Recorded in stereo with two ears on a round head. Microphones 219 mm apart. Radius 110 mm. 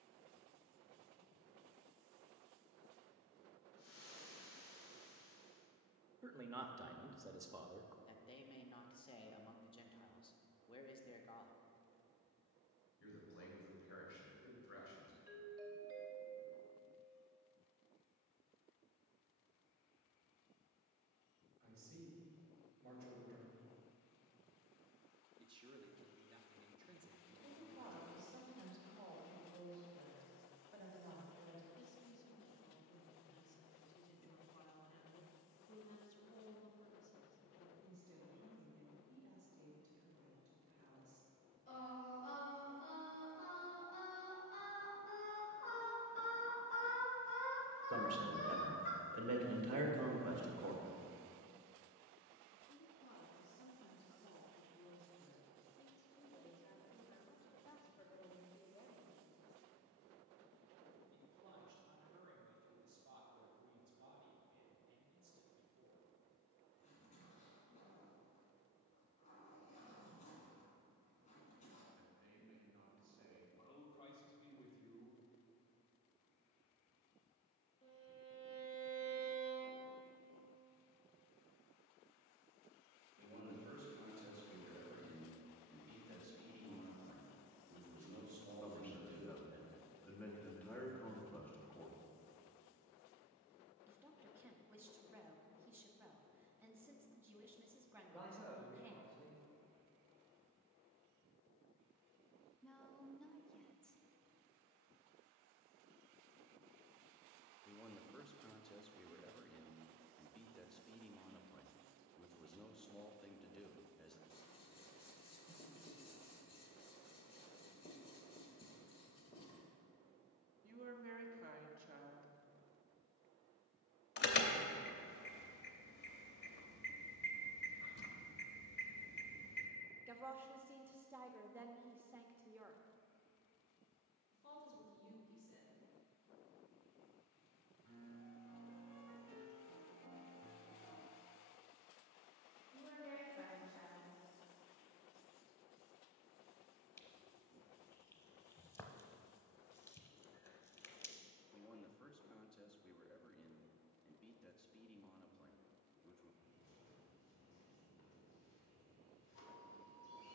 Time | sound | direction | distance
3.8 | frying | 60° left (ahead or behind) | 3 m
6.2 | a man speaking | 15° right (ahead or behind) | 0.6 m
8.1 | a man speaking | 20° left (ahead or behind) | 0.5 m
13.0 | a man speaking | 65° left (ahead or behind) | 2.5 m
15.3 | a doorbell | 15° right (ahead or behind) | 0.9 m
21.6 | a man speaking | 40° right (ahead or behind) | 2.5 m
25.4 | a man speaking | 20° right (ahead or behind) | 0.7 m
27.3 | a woman speaking | 40° right (ahead or behind) | 2.5 m
31.8 | a woman speaking | 30° left (ahead or behind) | 1.1 m
37.8 | a woman speaking | 35° right (ahead or behind) | 3 m
41.7 | singing | 35° left (ahead or behind) | 2.5 m
47.9 | a man speaking | 70° right (ahead or behind) | 1.4 m
52.5 | a woman speaking | 50° left (ahead or behind) | 1.3 m
55.8 | a woman speaking | 15° left (ahead or behind) | 1.4 m
61.1 | a man speaking | 45° right (ahead or behind) | 1.3 m
66.8 | a zipper | 35° left (ahead or behind) | 2.5 m
71.9 | a man speaking | 55° right (ahead or behind) | 1.8 m
73.5 | a man speaking | 25° left (ahead or behind) | 1.5 m
77.8 | a violin | 25° left (ahead or behind) | 1.9 m
83.2 | a man speaking | 35° right (ahead or behind) | 2.5 m
88.6 | a man speaking | 5° left (ahead or behind) | 1.2 m
93.9 | a woman speaking | 10° right (ahead or behind) | 0.8 m
98.1 | a man speaking | 5° left (ahead or behind) | 2.5 m
102.6 | a woman speaking | 5° left (ahead or behind) | 0.6 m
107.7 | a man speaking | 5° left (ahead or behind) | 0.5 m
114.3 | scissors | 25° left (ahead or behind) | 0.9 m
120.6 | a woman speaking | 35° right (ahead or behind) | 0.8 m
124.2 | an alarm | 45° left (ahead or behind) | 0.8 m
130.1 | a woman speaking | 10° right (ahead or behind) | 0.6 m
134.3 | a woman speaking | 50° left (ahead or behind) | 2 m
137.8 | a piano | 60° right (ahead or behind) | 2.5 m
142.7 | a woman speaking | 5° left (ahead or behind) | 2.5 m
147.0 | crushing | 10° left (ahead or behind) | 0.6 m
151.5 | a man speaking | 5° left (ahead or behind) | 0.6 m
156.4 | a bird | 50° left (ahead or behind) | 2 m
159.3 | a flute | 60° left (ahead or behind) | 2 m